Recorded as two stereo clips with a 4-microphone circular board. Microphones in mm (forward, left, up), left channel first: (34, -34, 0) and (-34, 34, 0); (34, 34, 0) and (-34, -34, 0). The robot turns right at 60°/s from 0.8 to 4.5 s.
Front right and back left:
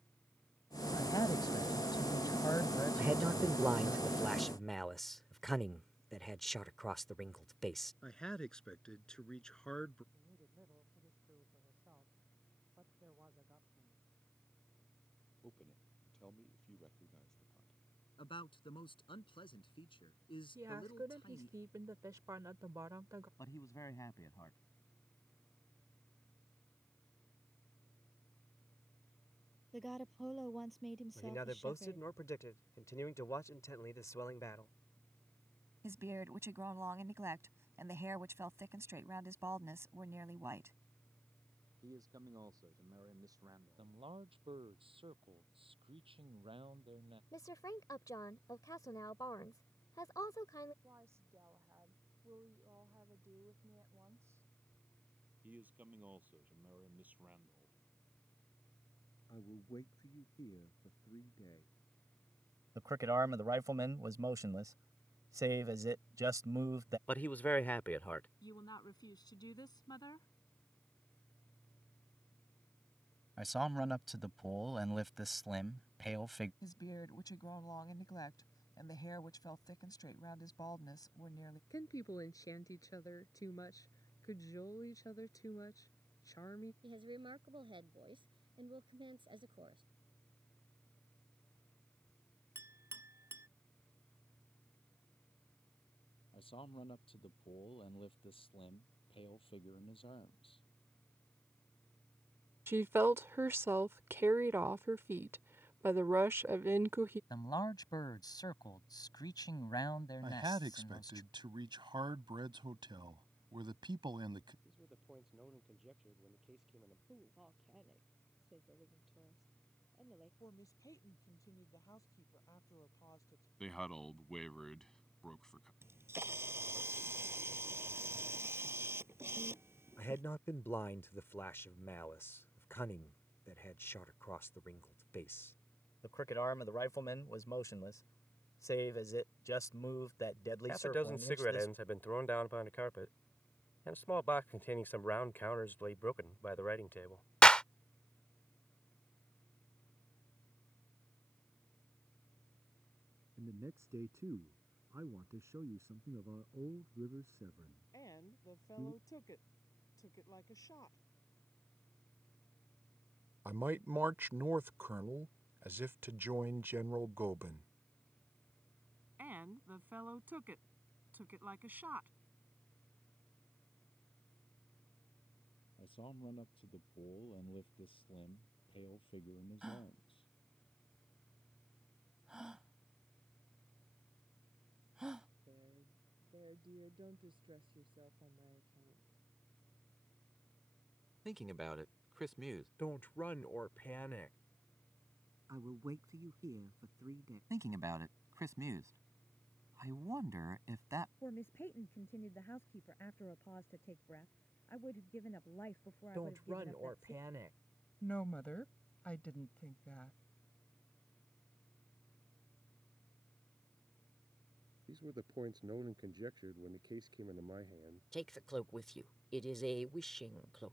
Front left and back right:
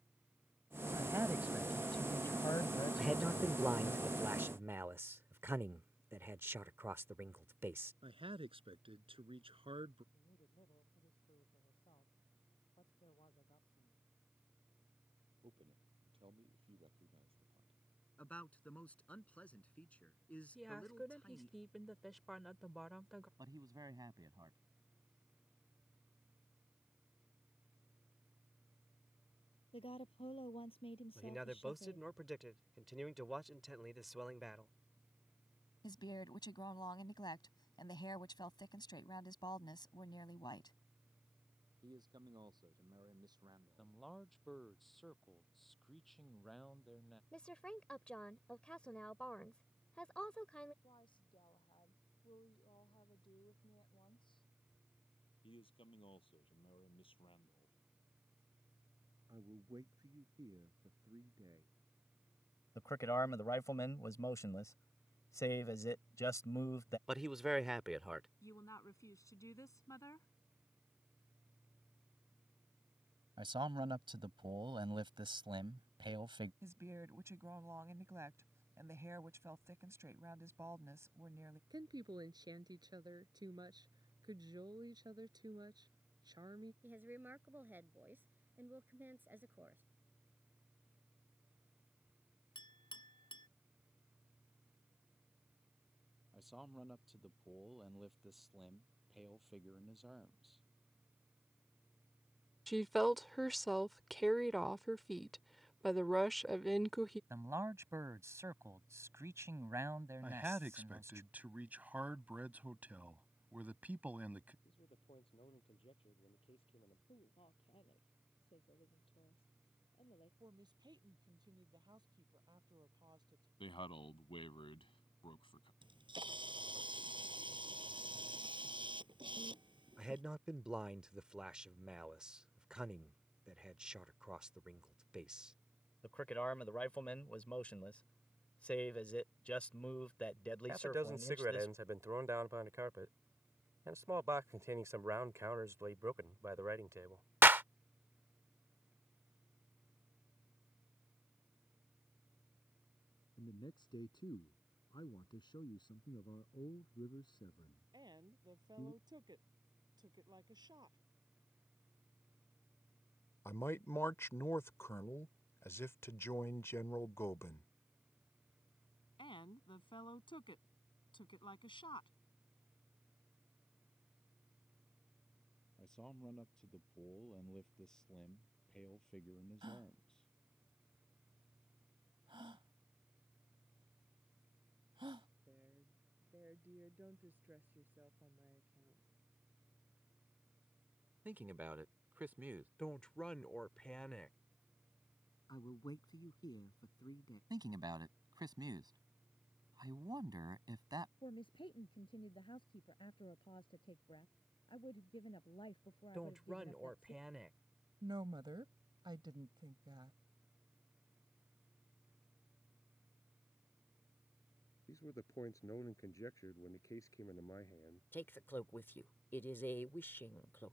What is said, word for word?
I had expected to be charred, but I had not been blind to the flash of malice, of cunning, that had shot across the wrinkled face. I had expected to reach hard... She needed little to be true for herself, but there was a gut punch. Open it and tell me if you recognize the punch. About the most unpleasant feature is he the little couldn't tiny... he sleep in the fish pond at the bottom? But he was very happy at heart. The god Apollo once made himself He neither boasted nor predicted, continuing to watch intently the swelling battle. His beard, which had grown long in neglect, and the hair which fell thick and straight round his baldness, were nearly white. He is coming also to marry Miss Randall. Some large birds circled, screeching round their necks. Mister Frank Upjohn of Castleknow Barnes has also kindly... Twice, Galahad. Will you all have a do with me at once? He is coming also to marry Miss Randall. I will wait for you here for three days. The crooked arm of the rifleman was motionless, save as it just moved that... But he was very happy at heart. You will not refuse to do this, Mother? I saw him run up to the pool and lift the slim, pale figure. His beard, which had grown long in neglect, and the hair which fell thick and straight round his baldness, were nearly... Can people enchant each other too much? Cajole each other too much? Charm each... He has a remarkable head voice, and will commence as a chorus. I saw him run up to the pool and lift the slim, pale figure in his arms. She felt herself carried off her feet by the rush of incoherent... Some large birds circled, screeching round their nests. I had expected to reach Hardbread's Hotel, where the people in the... These were the points known and conjectured when the case came in. Who volcanic, says the living tourist. Anyway, for Miss Peyton, continued the housekeeper after a pause to... They huddled, wavered, broke for... I had not been blind to the flash of malice, of cunning, that had shot across the wrinkled face. The crooked arm of the rifleman was motionless, save as it just moved that deadly circle. Half a dozen cigarette ends had been thrown down upon the carpet, and a small box containing some round counters lay broken by the writing table. And the next day, too, I want to show you something of our old River Severn. And the fellow hmm? took it. Took it like a shot. I might march north, Colonel, as if to join General Goeben. And the fellow took it. Took it like a shot. I saw him run up to the pool and lift the slim, pale figure in his arms. There, there, dear, don't distress yourself on my account. Thinking about it, Chris mused. Don't run or panic. I will wait for you here for three days. Thinking about it, Chris mused. I wonder if that... For Miss Peyton, continued the housekeeper after a pause to take breath, I would have given up life before Don't I would have run or panic. No, Mother, I didn't think that. These were the points known and conjectured when the case came into my hand. Take the cloak with you. It is a wishing cloak.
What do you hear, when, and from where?
0.9 s a man speaking: 90° right; by 4.0 s 90° left
3.0 s a man speaking: 140° left; by 7.9 s 125° right
8.0 s a man speaking: 125° right
10.1 s a man speaking: 65° left
15.4 s a man speaking: 130° right
18.2 s a man speaking: 30° right
20.6 s a woman speaking: 135° left
23.4 s a man speaking: 95° right
29.7 s a woman speaking: 45° left
31.1 s a man speaking: 45° right
35.8 s a woman speaking: 80° left
41.8 s a man speaking: 175° right
43.8 s a man speaking: 135° left
47.3 s a woman speaking: 30° right
50.8 s a woman speaking: 75° left
55.4 s a man speaking: 65° left
59.3 s a man speaking: 90° right
62.8 s a man speaking: 95° left
67.1 s a man speaking: 60° right
68.4 s a woman speaking: 5° right
73.4 s a man speaking: 135° right
76.6 s a woman speaking: 80° right
81.7 s a woman speaking: 95° right
86.8 s a woman speaking: 155° left
92.5 s a clink: 75° left
96.3 s a man speaking: 45° right
102.7 s a woman speaking: 135° left
107.3 s a man speaking: 80° right
110.2 s a man speaking: 155° left
114.7 s a man speaking: 50° left
117.1 s a woman speaking: 50° left
120.4 s a woman speaking: 95° right
123.6 s a man speaking: 40° left
125.8 s a camera shutter: 160° right
130.0 s a man speaking: 65° right
136.0 s a man speaking: 25° right
140.7 s a man speaking: 100° right
147.4 s a clap: 105° right
153.4 s a man speaking: 80° left
157.9 s a woman speaking: 95° right
163.4 s a man speaking: 85° left
169.2 s a woman speaking: 65° left
175.8 s a man speaking: 35° right
179.6 s a gasp: 145° right
185.5 s a woman speaking: 155° left
191.2 s a man speaking: 140° right
192.8 s a woman speaking: 20° right
195.5 s a man speaking: 85° left
197.5 s a man speaking: 170° right
201.2 s a woman speaking: 20° left
206.1 s a woman speaking: 145° left
208.0 s a woman speaking: 115° right
214.9 s a man speaking: 100° left
218.1 s a man speaking: 35° left